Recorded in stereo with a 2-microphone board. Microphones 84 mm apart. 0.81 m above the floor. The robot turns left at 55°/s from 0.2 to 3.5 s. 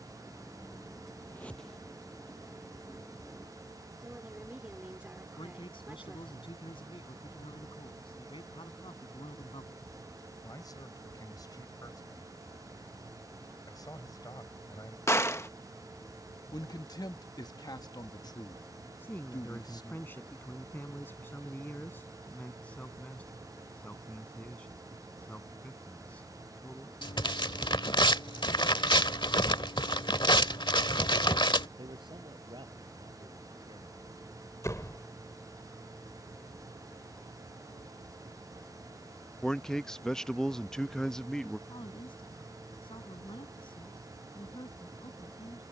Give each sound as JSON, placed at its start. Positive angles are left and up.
{"t": 1.3, "sound": "a whoosh", "side_deg": 25}
{"t": 4.0, "sound": "a woman speaking", "side_deg": -15}
{"t": 5.4, "sound": "a man speaking", "side_deg": 85}
{"t": 10.4, "sound": "a man speaking", "side_deg": 50}
{"t": 15.1, "sound": "a gunshot", "side_deg": 35}
{"t": 16.5, "sound": "a man speaking", "side_deg": 50}
{"t": 19.0, "sound": "a man speaking", "side_deg": 25}
{"t": 22.3, "sound": "a man speaking", "side_deg": 15}
{"t": 27.0, "sound": "tearing paper", "side_deg": 70}
{"t": 31.8, "sound": "a man speaking", "side_deg": -70}
{"t": 34.6, "sound": "a door slam", "side_deg": 35}
{"t": 39.4, "sound": "a man speaking", "side_deg": 5}
{"t": 41.7, "sound": "a woman speaking", "side_deg": 80}